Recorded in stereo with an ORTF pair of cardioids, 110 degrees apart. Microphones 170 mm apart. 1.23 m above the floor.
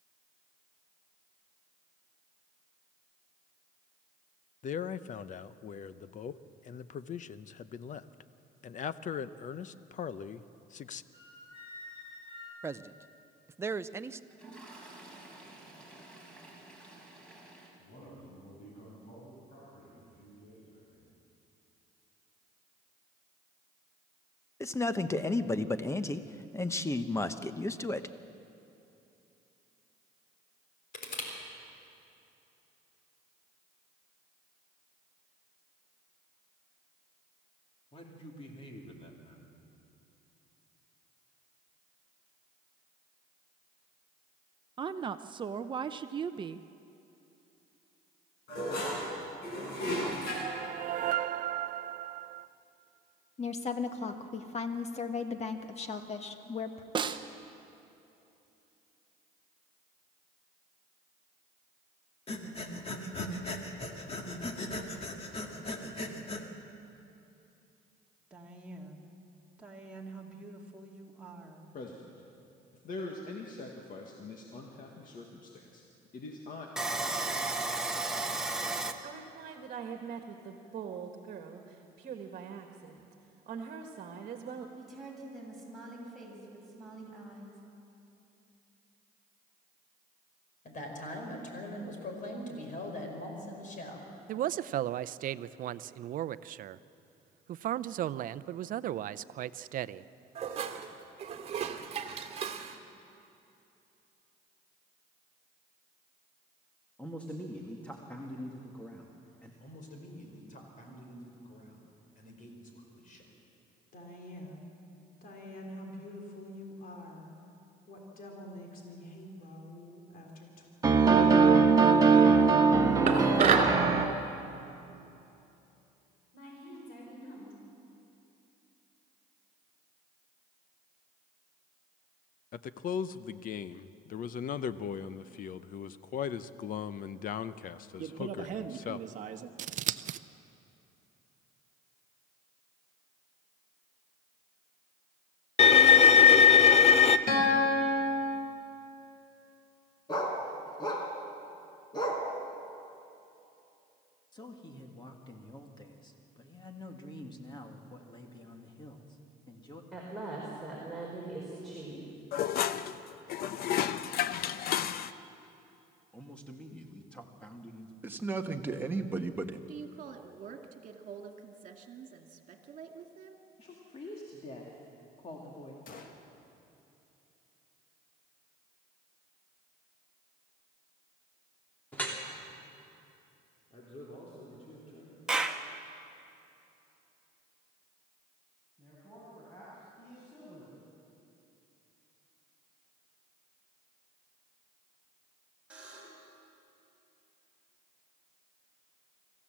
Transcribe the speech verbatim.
There I found out where the boat and the provisions had been left, and after an earnest parley, succeeded. President, if there is any... It's nothing to anybody but Auntie, and she must get used to it. Why did you behave in that manner? I'm not sore. Why should you be? Near seven o'clock, we finally surveyed the bank of shellfish, where... Diane, Diane, how beautiful you are. President, if there is any sacrifice in this unhappy circumstance, it is I... I replied that I had met with the bold girl purely by accident. On her side as well. He turned to them a smiling face with smiling eyes. At that time, a tournament was proclaimed to be held at Mont-Saint-Michel. There was a fellow I stayed with once in Warwickshire, who farmed his own land but was otherwise quite steady. Almost immediately, Top bounded into the ground, and almost immediately, Top bounded into the ground, and the gate was quickly shut. Diane, Diane, how beautiful you are. What devil makes me hate Raoul after twenty... My hands are benumbed. At the close of the game, there was another boy on the field who was quite as glum and downcast as Hooker himself. His eyes and... So he had walked in the old days, but he had no dreams now of what lay beyond the hills. Enjoy. At last, that landing is achieved. Almost immediately, Top bounded into... It's nothing to anybody but him. Do you call it work to get hold of concessions and speculate with them? She'll freeze to death, called the boy. I observe also that you have turned. Therefore, perhaps he is silver.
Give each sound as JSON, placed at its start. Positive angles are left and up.
{"t": 4.6, "sound": "a man speaking", "azimuth_deg": 45, "distance_m": 0.7}
{"t": 11.1, "sound": "a flute", "azimuth_deg": 30, "distance_m": 9.0}
{"t": 12.6, "sound": "a man speaking", "azimuth_deg": -15, "distance_m": 0.6}
{"t": 14.3, "sound": "a toilet flushing", "azimuth_deg": 5, "distance_m": 5.5}
{"t": 17.8, "sound": "a man speaking", "azimuth_deg": 55, "distance_m": 7.0}
{"t": 24.6, "sound": "a man speaking", "azimuth_deg": 15, "distance_m": 0.9}
{"t": 30.9, "sound": "crushing", "azimuth_deg": 55, "distance_m": 4.0}
{"t": 37.9, "sound": "a man speaking", "azimuth_deg": 35, "distance_m": 3.5}
{"t": 44.8, "sound": "a woman speaking", "azimuth_deg": -30, "distance_m": 0.6}
{"t": 48.5, "sound": "dishes clattering", "azimuth_deg": 65, "distance_m": 9.5}
{"t": 50.5, "sound": "a whoosh", "azimuth_deg": -55, "distance_m": 0.7}
{"t": 53.4, "sound": "a woman speaking", "azimuth_deg": 40, "distance_m": 1.7}
{"t": 57.0, "sound": "a snare drum", "azimuth_deg": -30, "distance_m": 1.0}
{"t": 62.3, "sound": "breathing", "azimuth_deg": 35, "distance_m": 1.9}
{"t": 68.3, "sound": "a woman speaking", "azimuth_deg": -5, "distance_m": 2.5}
{"t": 71.7, "sound": "a man speaking", "azimuth_deg": 55, "distance_m": 1.9}
{"t": 76.8, "sound": "sawing", "azimuth_deg": -5, "distance_m": 1.5}
{"t": 79.0, "sound": "a woman speaking", "azimuth_deg": -50, "distance_m": 1.8}
{"t": 84.8, "sound": "a woman speaking", "azimuth_deg": 0, "distance_m": 8.0}
{"t": 90.7, "sound": "a man speaking", "azimuth_deg": 50, "distance_m": 5.0}
{"t": 94.3, "sound": "a man speaking", "azimuth_deg": -55, "distance_m": 0.6}
{"t": 100.3, "sound": "dishes clattering", "azimuth_deg": -40, "distance_m": 2.0}
{"t": 107.0, "sound": "a man speaking", "azimuth_deg": 10, "distance_m": 2.0}
{"t": 109.6, "sound": "a man speaking", "azimuth_deg": 50, "distance_m": 5.5}
{"t": 113.9, "sound": "a woman speaking", "azimuth_deg": 60, "distance_m": 3.5}
{"t": 120.8, "sound": "a piano", "azimuth_deg": -20, "distance_m": 1.8}
{"t": 123.1, "sound": "dishes clattering", "azimuth_deg": -45, "distance_m": 3.0}
{"t": 126.3, "sound": "a woman speaking", "azimuth_deg": 65, "distance_m": 5.0}
{"t": 132.5, "sound": "a man speaking", "azimuth_deg": 55, "distance_m": 0.8}
{"t": 138.0, "sound": "a man speaking", "azimuth_deg": -50, "distance_m": 1.2}
{"t": 139.6, "sound": "scissors", "azimuth_deg": -50, "distance_m": 0.6}
{"t": 145.6, "sound": "a violin", "azimuth_deg": 40, "distance_m": 0.7}
{"t": 147.3, "sound": "a guitar", "azimuth_deg": 60, "distance_m": 5.0}
{"t": 150.1, "sound": "a dog barking", "azimuth_deg": 25, "distance_m": 3.5}
{"t": 154.3, "sound": "a man speaking", "azimuth_deg": 25, "distance_m": 2.5}
{"t": 159.9, "sound": "a woman speaking", "azimuth_deg": 0, "distance_m": 4.5}
{"t": 162.3, "sound": "dishes clattering", "azimuth_deg": 70, "distance_m": 0.7}
{"t": 166.1, "sound": "a man speaking", "azimuth_deg": 5, "distance_m": 2.5}
{"t": 168.0, "sound": "a man speaking", "azimuth_deg": -10, "distance_m": 1.3}
{"t": 169.7, "sound": "a woman speaking", "azimuth_deg": -50, "distance_m": 2.5}
{"t": 173.6, "sound": "a woman speaking", "azimuth_deg": 40, "distance_m": 2.5}
{"t": 175.9, "sound": "a gunshot", "azimuth_deg": 55, "distance_m": 2.0}
{"t": 181.9, "sound": "dripping", "azimuth_deg": 10, "distance_m": 3.0}
{"t": 183.7, "sound": "a man speaking", "azimuth_deg": 40, "distance_m": 3.5}
{"t": 185.3, "sound": "a clap", "azimuth_deg": -5, "distance_m": 1.4}
{"t": 188.8, "sound": "a man speaking", "azimuth_deg": 20, "distance_m": 7.0}
{"t": 195.7, "sound": "a buzzer", "azimuth_deg": -5, "distance_m": 5.5}